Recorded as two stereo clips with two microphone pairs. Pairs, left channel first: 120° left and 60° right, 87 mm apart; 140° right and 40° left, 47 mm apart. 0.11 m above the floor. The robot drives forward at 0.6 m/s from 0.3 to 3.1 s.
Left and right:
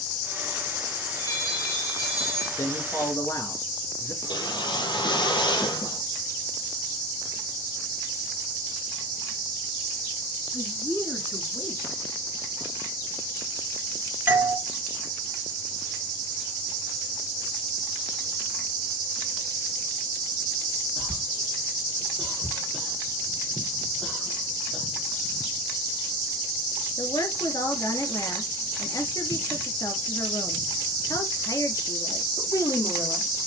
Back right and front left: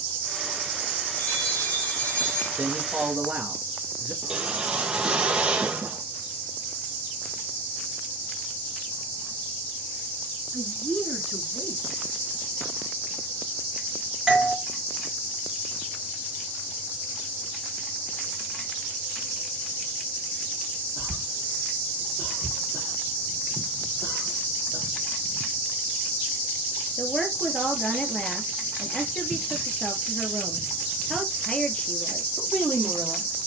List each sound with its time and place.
1.2 s a bell: 170° left, 5.5 m
2.6 s a man speaking: 75° left, 2.5 m; by 4.1 s 90° left, 2 m
4.2 s a whoosh: 110° left, 2.5 m
10.5 s a woman speaking: 155° left, 1.6 m
14.3 s a doorbell: 15° right, 1.7 m
21.0 s a cough: 160° right, 5.5 m
27.0 s a woman speaking: 145° left, 2.5 m
32.4 s a woman speaking: 160° left, 3.5 m